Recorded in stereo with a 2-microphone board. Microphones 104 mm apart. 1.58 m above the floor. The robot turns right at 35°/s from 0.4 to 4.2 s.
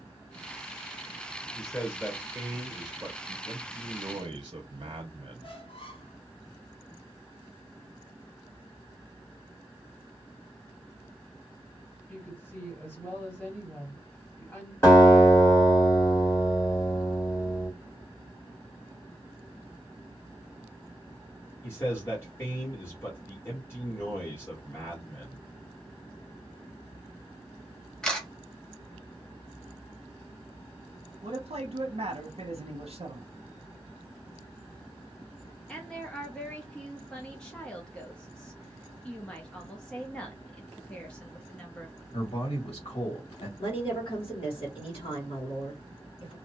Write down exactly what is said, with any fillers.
He says that pain is but the empty noise of madmen. You could see as well as anyone. He says that fame is but the empty noise of madmen. What a plague do it matter if it is an English settlement? And there are very few funny child ghosts. You might almost say none in comparison with the number of... Her body was cold, and... Money never comes amiss at any time, my lord.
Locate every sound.
1.6 s a man speaking: 145° left, 0.9 m; by 5.6 s 125° right, 0.9 m
5.4 s a squeak: 55° left (ahead or behind), 0.8 m
12.1 s a woman speaking: 20° left (ahead or behind), 1.8 m
14.8 s a guitar: 20° left (ahead or behind), 1.6 m
21.6 s a man speaking: 25° left (ahead or behind), 1.2 m
28.0 s a camera shutter: 5° left (ahead or behind), 0.9 m
31.2 s a man speaking: 75° right (ahead or behind), 0.7 m
35.7 s a woman speaking: 10° left (ahead or behind), 0.5 m
42.1 s a man speaking: 60° left (ahead or behind), 1.7 m
43.6 s a woman speaking: 55° left (ahead or behind), 1.4 m